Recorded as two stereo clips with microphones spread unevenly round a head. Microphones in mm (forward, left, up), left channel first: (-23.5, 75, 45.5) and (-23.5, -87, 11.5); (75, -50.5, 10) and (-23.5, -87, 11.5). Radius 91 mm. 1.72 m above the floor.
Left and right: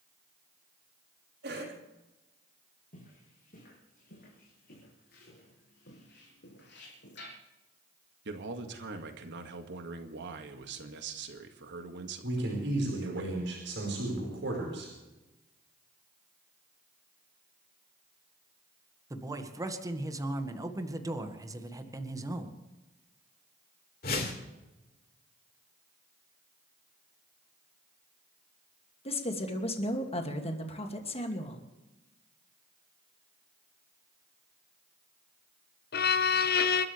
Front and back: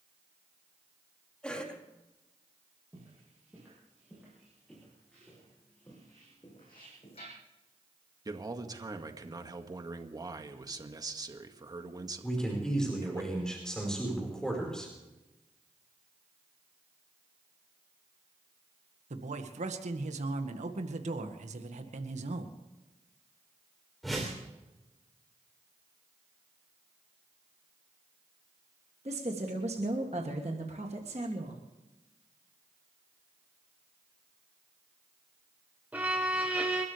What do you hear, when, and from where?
1.4 s a cough: 60° right, 4.5 m
2.9 s footsteps: 125° left, 7 m; by 7.3 s 75° left, 4.5 m
8.2 s a man speaking: 110° right, 2 m
12.2 s a man speaking: 65° right, 5 m
19.1 s a man speaking: 160° right, 1.8 m
24.0 s a whoosh: 110° left, 3 m
29.1 s a woman speaking: 145° left, 2.5 m
35.9 s a violin: 120° left, 1.0 m